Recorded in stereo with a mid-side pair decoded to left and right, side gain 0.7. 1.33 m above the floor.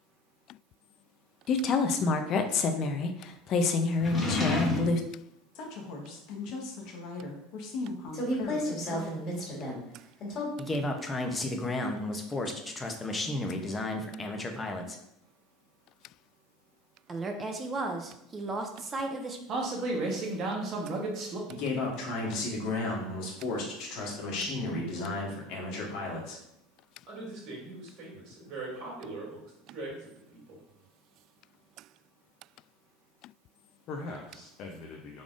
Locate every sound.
1.5 s a woman speaking: 45° left, 0.5 m
4.0 s a drawer: 20° left, 1.8 m
5.5 s a woman speaking: 65° left, 1.1 m
8.1 s a woman speaking: 45° left, 1.8 m
10.6 s a man speaking: 20° left, 0.6 m
17.1 s a woman speaking: 25° right, 0.6 m
19.5 s a man speaking: 45° right, 1.1 m
21.5 s a man speaking: 65° left, 1.3 m
27.1 s a woman speaking: 65° right, 2.0 m
33.9 s a man speaking: 50° left, 0.6 m